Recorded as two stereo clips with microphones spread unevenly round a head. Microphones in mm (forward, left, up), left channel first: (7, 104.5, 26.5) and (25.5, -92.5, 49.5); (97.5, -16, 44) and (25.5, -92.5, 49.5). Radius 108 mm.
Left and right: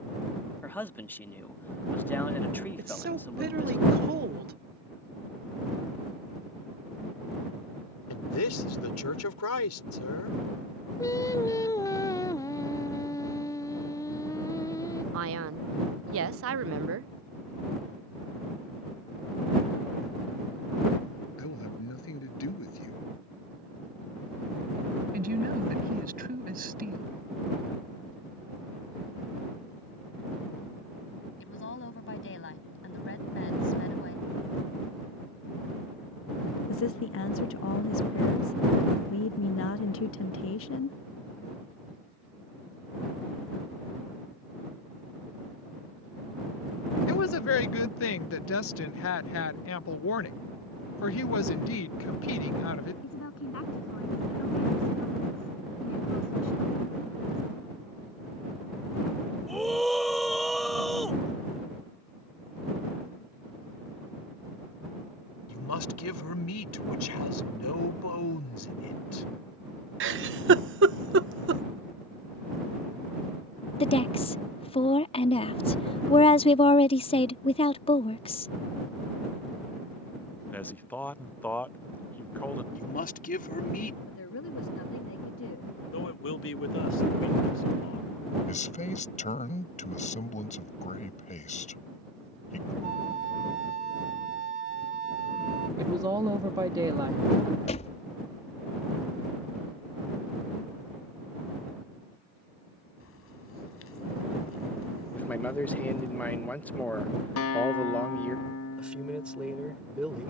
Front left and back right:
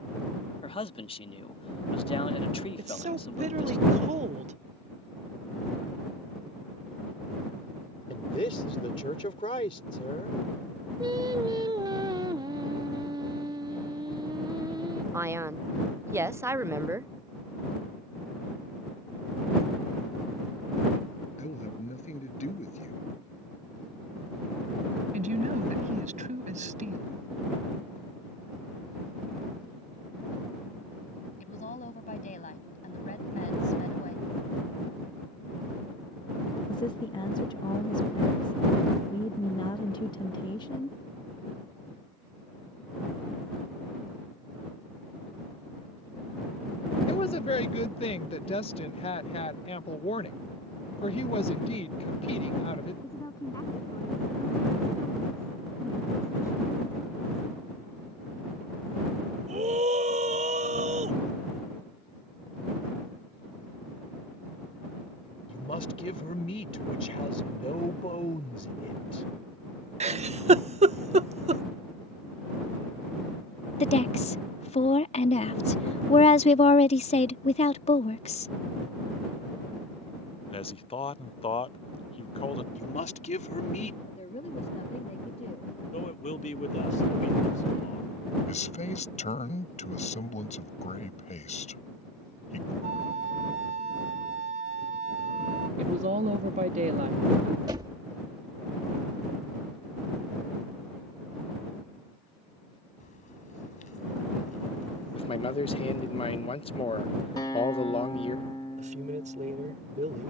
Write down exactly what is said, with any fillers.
Her husband, she knew, was down in a tree it's felling so some bitterly cold. And this is the Church of Christ, sir. Ion. Yes, I remember. I will have nothing to do with you. And you know that he is true as steel. It was all over by daylight, and the red men sped away. Is this the answer to all his prayers? Lead me not into temptation? It was a very good thing that Destin had had ample warning, for he was indeed competing out of it. It's now connected. You must give her meat which has no bones in it. The decks, fore and aft, were, as we've already said, without bulwarks. As he thought and thought, he called it, "You must give her meat." There really was nothing they could do. Though it will be with us. His face turned to a semblance of gray paste. He... It was all over by daylight. With my mother's hand in mine once more, all the long year. A few minutes later, Billy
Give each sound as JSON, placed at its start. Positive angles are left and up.
{"t": 0.6, "sound": "a man speaking", "azimuth_deg": 15}
{"t": 2.8, "sound": "a woman speaking", "azimuth_deg": -135}
{"t": 8.1, "sound": "a man speaking", "azimuth_deg": 105}
{"t": 11.0, "sound": "singing", "azimuth_deg": 165}
{"t": 15.1, "sound": "a man speaking", "azimuth_deg": -65}
{"t": 21.4, "sound": "a man speaking", "azimuth_deg": 80}
{"t": 25.1, "sound": "a woman speaking", "azimuth_deg": -135}
{"t": 31.4, "sound": "a woman speaking", "azimuth_deg": 65}
{"t": 36.7, "sound": "a woman speaking", "azimuth_deg": 100}
{"t": 47.1, "sound": "a woman speaking", "azimuth_deg": 90}
{"t": 53.0, "sound": "a woman speaking", "azimuth_deg": 120}
{"t": 59.5, "sound": "a scream", "azimuth_deg": -175}
{"t": 65.5, "sound": "a man speaking", "azimuth_deg": 105}
{"t": 70.0, "sound": "a giggle", "azimuth_deg": -120}
{"t": 73.8, "sound": "a woman speaking", "azimuth_deg": 30}
{"t": 80.5, "sound": "a man speaking", "azimuth_deg": 15}
{"t": 82.8, "sound": "a man speaking", "azimuth_deg": 45}
{"t": 84.1, "sound": "a woman speaking", "azimuth_deg": 85}
{"t": 85.9, "sound": "a man speaking", "azimuth_deg": 70}
{"t": 88.5, "sound": "a man speaking", "azimuth_deg": 40}
{"t": 92.8, "sound": "a flute", "azimuth_deg": -140}
{"t": 95.8, "sound": "a woman speaking", "azimuth_deg": -160}
{"t": 97.7, "sound": "a door slam", "azimuth_deg": 160}
{"t": 103.0, "sound": "a bird", "azimuth_deg": 75}
{"t": 105.1, "sound": "a man speaking", "azimuth_deg": 10}
{"t": 107.4, "sound": "a guitar", "azimuth_deg": 115}
{"t": 108.8, "sound": "a man speaking", "azimuth_deg": -170}